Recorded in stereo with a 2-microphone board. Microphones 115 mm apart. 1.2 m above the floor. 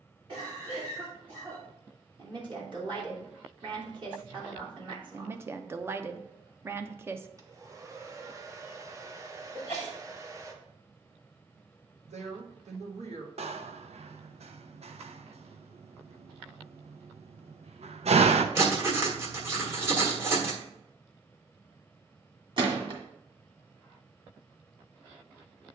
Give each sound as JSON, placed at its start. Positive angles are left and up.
{"t": 0.3, "sound": "a cough", "side_deg": -45, "distance_m": 2.5}
{"t": 2.2, "sound": "a woman speaking", "side_deg": -45, "distance_m": 3.0}
{"t": 5.1, "sound": "a woman speaking", "side_deg": -20, "distance_m": 0.7}
{"t": 7.4, "sound": "a hair dryer", "side_deg": -25, "distance_m": 0.9}
{"t": 9.5, "sound": "a sneeze", "side_deg": -75, "distance_m": 3.0}
{"t": 12.1, "sound": "a woman speaking", "side_deg": -75, "distance_m": 1.6}
{"t": 13.4, "sound": "a door slam", "side_deg": -65, "distance_m": 0.6}
{"t": 18.6, "sound": "writing", "side_deg": -25, "distance_m": 1.4}
{"t": 22.6, "sound": "a gunshot", "side_deg": -45, "distance_m": 1.8}